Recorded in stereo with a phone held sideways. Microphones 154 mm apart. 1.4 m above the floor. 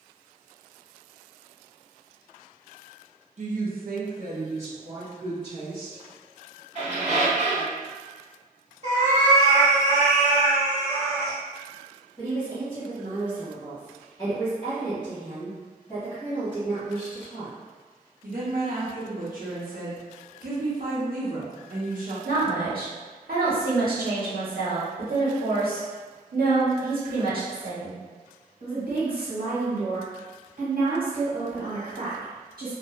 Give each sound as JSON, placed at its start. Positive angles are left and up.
{"t": 3.4, "sound": "a woman speaking", "side_deg": -50, "distance_m": 0.5}
{"t": 6.8, "sound": "a squeak", "side_deg": -45, "distance_m": 0.9}
{"t": 8.8, "sound": "a cat meowing", "side_deg": -45, "distance_m": 1.1}
{"t": 12.2, "sound": "a woman speaking", "side_deg": 30, "distance_m": 1.2}
{"t": 18.2, "sound": "a woman speaking", "side_deg": -70, "distance_m": 0.9}
{"t": 22.2, "sound": "a woman speaking", "side_deg": -70, "distance_m": 1.1}
{"t": 28.6, "sound": "a woman speaking", "side_deg": -70, "distance_m": 1.2}